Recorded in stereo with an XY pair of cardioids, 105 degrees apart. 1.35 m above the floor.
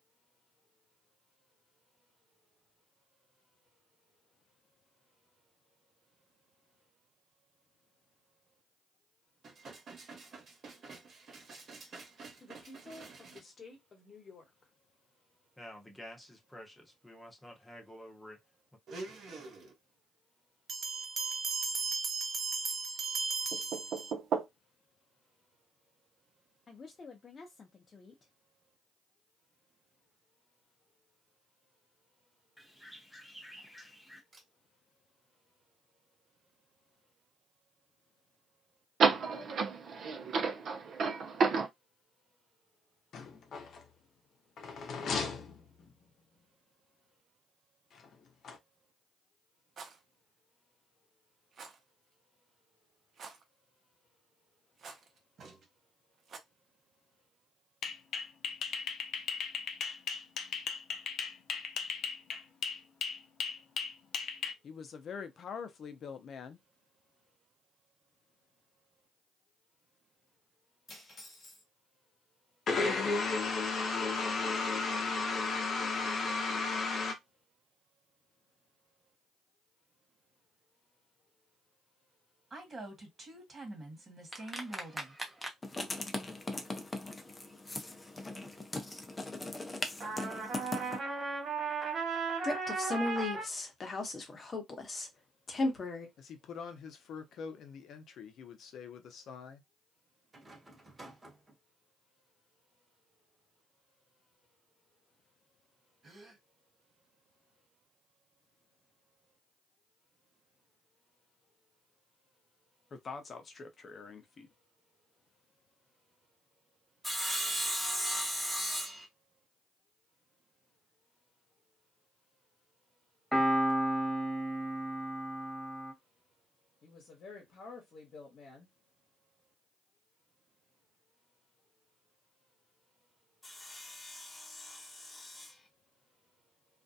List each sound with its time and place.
9.4 s dishes clattering: 50° right, 1.2 m
12.4 s a woman speaking: 40° left, 1.1 m
15.6 s a man speaking: 10° left, 0.9 m
18.9 s a blender: 60° right, 1.2 m
20.7 s a bell: 40° right, 0.6 m
23.5 s knocking: 60° right, 0.6 m
26.7 s a woman speaking: 35° left, 0.6 m
32.6 s a bird: straight ahead, 0.6 m
34.3 s a camera shutter: 35° right, 1.3 m
39.0 s a door slam: 55° right, 0.6 m
43.1 s a rattle: 55° left, 0.7 m
49.8 s a rattle: 50° right, 0.7 m
55.4 s a crack: 55° right, 1.2 m
57.8 s a clap: 60° left, 0.5 m
64.6 s a woman speaking: 55° left, 0.5 m
70.9 s cutlery clinking: 35° left, 1.4 m
72.7 s a blender: 45° left, 0.7 m
82.5 s a woman speaking: 30° right, 1.6 m
84.3 s a clap: straight ahead, 0.8 m
85.6 s writing: 20° left, 0.6 m
90.0 s a trumpet: 45° right, 1.4 m
92.4 s a woman speaking: 35° left, 0.9 m
96.2 s a man speaking: 65° left, 0.6 m
100.3 s a rattle: 20° right, 1.1 m
106.0 s a gasp: 35° right, 1.6 m
112.9 s a man speaking: 40° left, 0.7 m
117.0 s sawing: straight ahead, 0.9 m
123.3 s a piano: straight ahead, 1.2 m
126.8 s a woman speaking: 55° left, 1.0 m
133.4 s sawing: 20° left, 0.5 m